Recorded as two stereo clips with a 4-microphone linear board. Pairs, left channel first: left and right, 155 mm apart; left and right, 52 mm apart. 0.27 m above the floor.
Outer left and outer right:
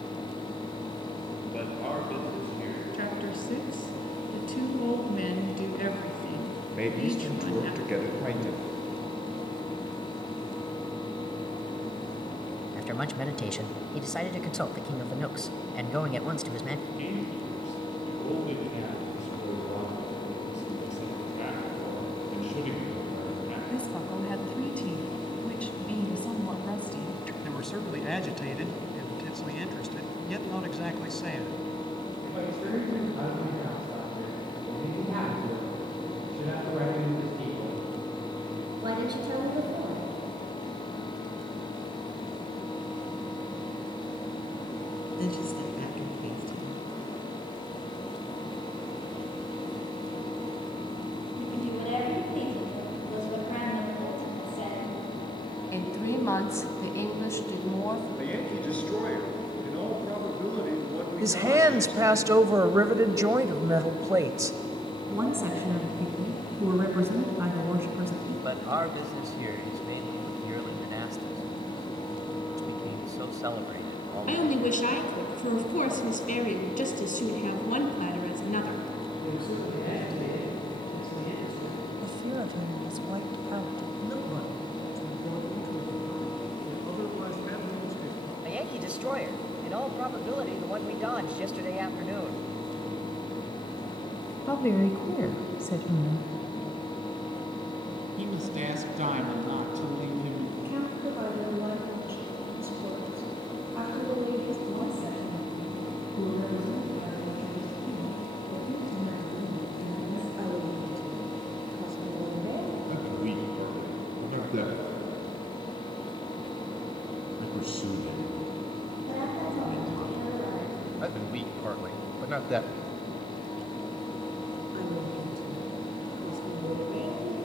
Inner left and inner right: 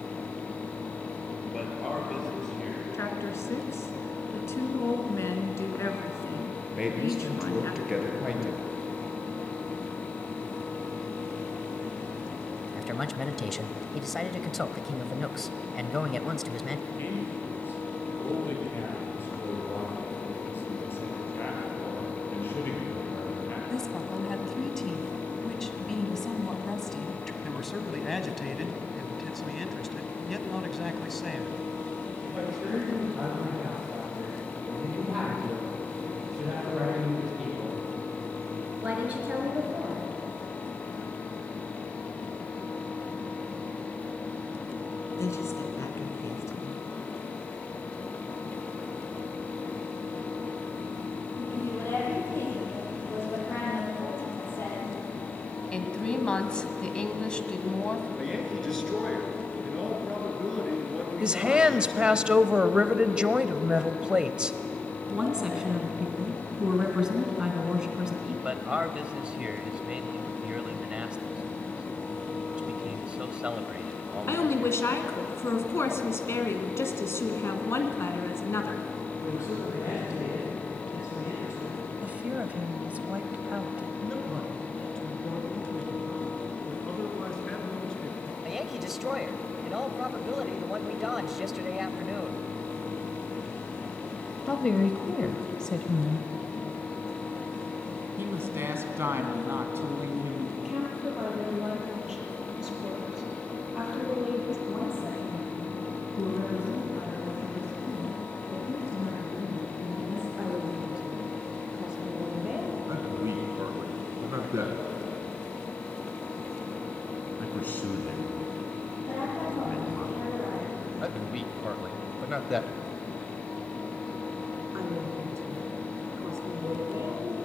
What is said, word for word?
But our business here. Chapter six. The two old men do everything. May Eastern tour to get acquainted. After much meditation, he decided to consult the King of the Nooks, and going at once to his mansion. This buckle had three teeth, which, being somewhat rusty, they were certainly agitated and intensely interested, yet not exactly sad. Why didn't you tell me before? They just get that confused. You can do whatever you please, was what Prime Minister said. In three months, the English did more. The Yankee destroyer. In all probability, what we His hands passed over a riveted joint of metal plates. One section of the people who were represented by the worshippers of Heat. But our business here is mainly with the early monastics, which became so celebrated. I only wish I could, for of course Miss Barry would just as soon have one platter as another. The fear of him was wiped out. A Yankee destroyer. In all probability, the one we dodged yesterday afternoon. How very queer, said Una. He must ask Diamond not to leave. The Count provided a light watch for his quarters. After the lady was one second, who were represented by the King's Queen, they went to my room, and this I will do, because they were available. What about that? I pursued him. But at that moment, Taylor arrived. I've been weak partly, but not that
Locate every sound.
1.5 s a man speaking: 5° left (ahead or behind), 5 m; by 2.8 s 15° left (ahead or behind), 6.5 m
2.9 s a woman speaking: 65° left (ahead or behind), 3 m
6.7 s a man speaking: 5° right (ahead or behind), 4.5 m
12.8 s a man speaking: 5° left (ahead or behind), 1.0 m
16.9 s a man speaking: 45° left (ahead or behind), 7 m
23.7 s a woman speaking: 10° left (ahead or behind), 2 m
27.4 s a man speaking: centre (ahead or behind), 1.7 m
32.2 s a man speaking: 5° left (ahead or behind), 8.5 m
38.8 s a woman speaking: 30° right (ahead or behind), 4.5 m
45.2 s a woman speaking: 70° left (ahead or behind), 3 m
51.4 s a woman speaking: 55° left (ahead or behind), 8.5 m
55.7 s a woman speaking: 20° left (ahead or behind), 1.7 m
58.2 s a woman speaking: 10° left (ahead or behind), 4.5 m
61.2 s a woman speaking: 20° right (ahead or behind), 0.9 m
65.1 s a woman speaking: 15° right (ahead or behind), 3 m
68.4 s a man speaking: 25° right (ahead or behind), 1.3 m
74.3 s a woman speaking: 60° left (ahead or behind), 2.5 m
79.2 s a man speaking: 75° left (ahead or behind), 8 m
82.0 s a woman speaking: 30° right (ahead or behind), 1.5 m
84.0 s a man speaking: 20° left (ahead or behind), 3.5 m
88.4 s a woman speaking: 10° right (ahead or behind), 1.1 m
94.5 s a woman speaking: 15° left (ahead or behind), 1.0 m
98.2 s a woman speaking: 55° right (ahead or behind), 2.5 m
100.6 s a woman speaking: 15° right (ahead or behind), 6 m
104.7 s a woman speaking: 55° left (ahead or behind), 3.5 m
110.4 s a woman speaking: 20° right (ahead or behind), 4 m
112.9 s a man speaking: 65° right (ahead or behind), 3.5 m
117.4 s a man speaking: 35° left (ahead or behind), 3.5 m
119.1 s a woman speaking: 65° left (ahead or behind), 8.5 m
121.0 s a man speaking: 5° right (ahead or behind), 1.1 m
124.7 s a woman speaking: 70° right (ahead or behind), 3 m